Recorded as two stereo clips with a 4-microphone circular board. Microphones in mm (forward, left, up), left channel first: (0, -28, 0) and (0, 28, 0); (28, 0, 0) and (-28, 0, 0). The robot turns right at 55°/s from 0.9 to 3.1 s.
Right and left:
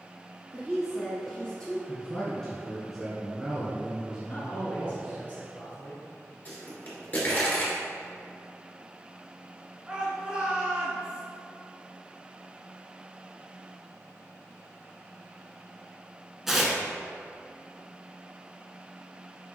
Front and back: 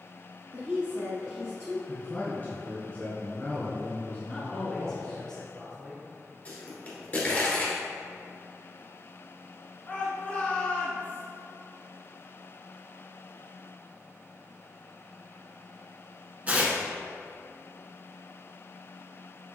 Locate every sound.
0.5 s a woman speaking: 165° right, 1.9 m; by 1.8 s 115° right, 1.9 m
1.9 s a man speaking: 50° right, 1.7 m; by 5.2 s 20° left, 1.7 m
4.3 s a man speaking: 65° right, 1.4 m
6.5 s a pop: 40° right, 2 m
9.9 s a shout: 35° left, 1.2 m
16.5 s tearing paper: 170° left, 1.1 m